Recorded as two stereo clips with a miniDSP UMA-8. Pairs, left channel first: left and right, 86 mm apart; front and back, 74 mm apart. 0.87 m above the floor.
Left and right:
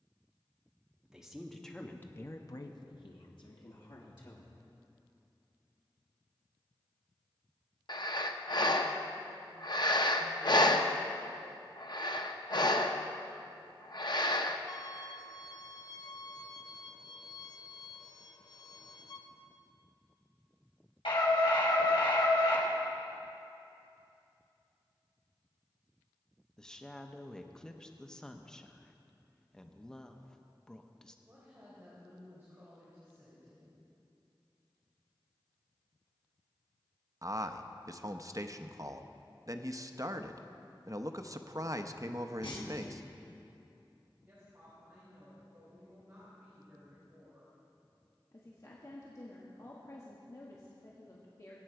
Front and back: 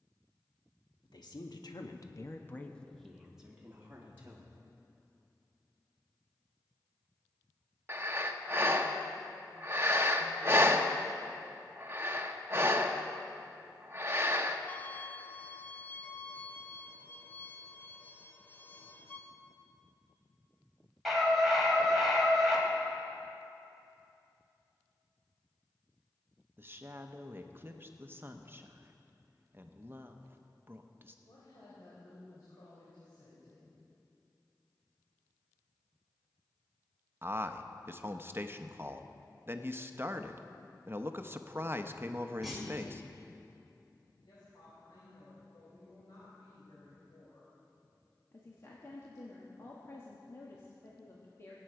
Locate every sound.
1.1 s a woman speaking: 10° right, 1.6 m; by 4.5 s 120° left, 2 m
7.9 s breathing: 125° left, 0.8 m
14.7 s a violin: 65° left, 1.4 m
21.1 s a scream: 90° left, 4.5 m
26.6 s a woman speaking: 165° left, 0.8 m
31.2 s a woman speaking: 20° right, 3.5 m
37.2 s a man speaking: 125° right, 0.7 m
42.4 s a clunk: 90° left, 2.5 m
44.2 s a woman speaking: 30° right, 5 m
48.3 s a woman speaking: 45° left, 1.4 m